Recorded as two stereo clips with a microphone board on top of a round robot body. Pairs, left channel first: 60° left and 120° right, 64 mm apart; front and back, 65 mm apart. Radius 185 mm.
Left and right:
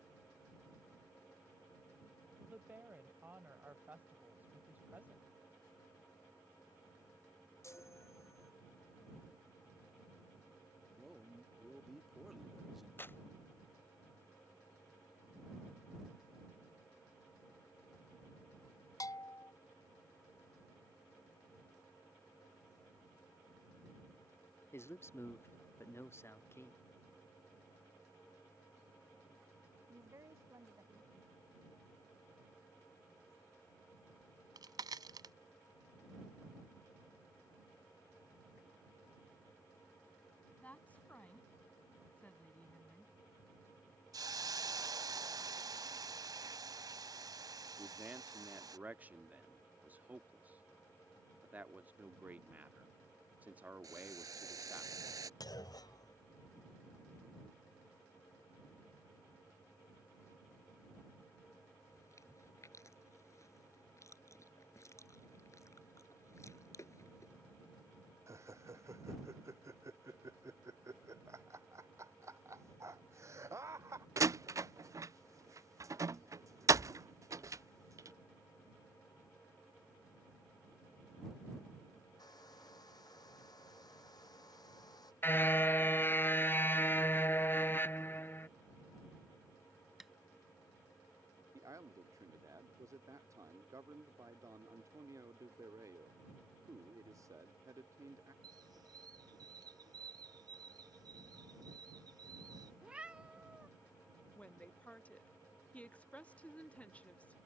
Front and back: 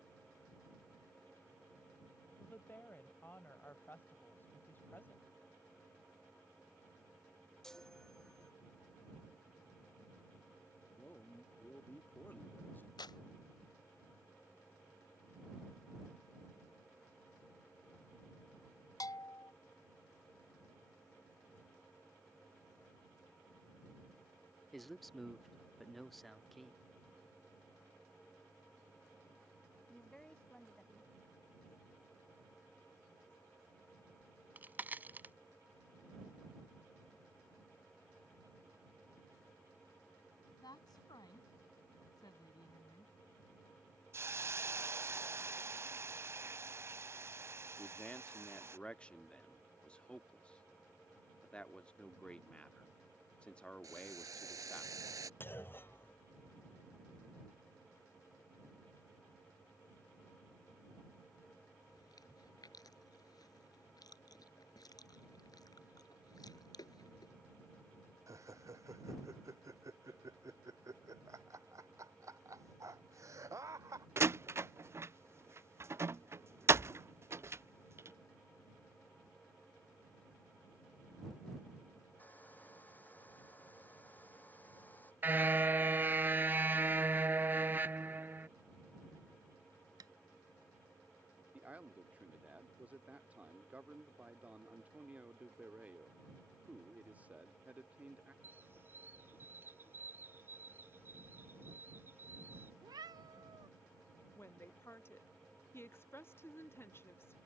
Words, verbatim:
The Baron honor our festival with his presence. Rome will be poorly pleased. His lips moved, but no sound came. He's very splendid at eating. That's frank, said Lady Henry. To advance in that direction, then, was hopeless. But that was no great matter, since our way was to the south. The island of Trinidad was at that time governed by Don Antonio de Berreo, who, it is said, had obtained access. When they parted, he expressed his intention of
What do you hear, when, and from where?
2.4 s a woman speaking: 60° right
7.6 s a chime: 80° left
10.9 s a man speaking: 35° right
13.0 s tearing paper: straight ahead
19.0 s a bell: 30° left
24.7 s a man speaking: 90° left
29.9 s a woman speaking: 80° right
34.2 s a crack: 115° right
40.6 s a woman speaking: 5° right
44.1 s a hiss: 130° right
47.8 s a man speaking: 65° right
53.8 s boiling: 145° right
55.4 s a clunk: 55° left
61.9 s chewing: 20° left
68.3 s laughter: 150° right
74.2 s a door slam: 140° right
82.2 s a hair dryer: 65° left
85.2 s a car horn: 115° left
90.0 s tapping: 155° left
91.5 s a man speaking: 115° right
98.4 s a squeak: 125° right
102.8 s a cat meowing: 165° left
104.3 s a woman speaking: 5° left